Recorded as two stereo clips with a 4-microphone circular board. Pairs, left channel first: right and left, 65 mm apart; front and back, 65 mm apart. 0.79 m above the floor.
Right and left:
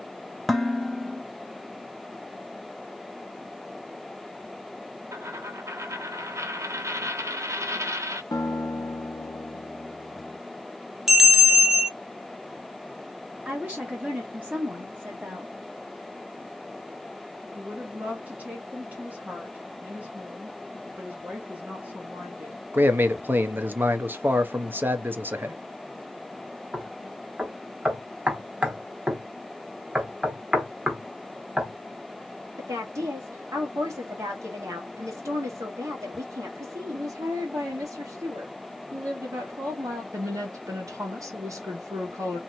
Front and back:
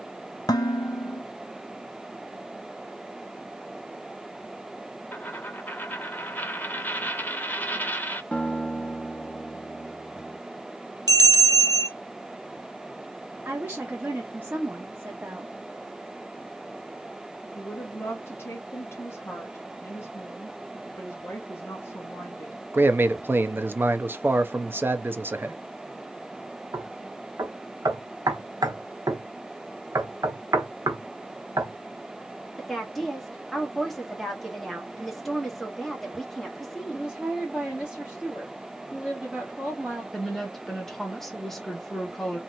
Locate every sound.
0.5 s dishes clattering: straight ahead, 0.5 m
5.1 s a dropped coin: 55° left, 0.7 m
8.3 s a guitar: 75° right, 0.7 m
11.1 s a bell: 175° left, 0.5 m
13.4 s a woman speaking: 140° left, 1.1 m
17.6 s a woman speaking: 30° left, 1.4 m
22.7 s a man speaking: 135° left, 0.5 m
26.7 s knocking: 160° left, 0.9 m
32.6 s a woman speaking: 85° left, 1.5 m
36.9 s a woman speaking: 95° left, 1.3 m
40.1 s a woman speaking: 80° left, 1.8 m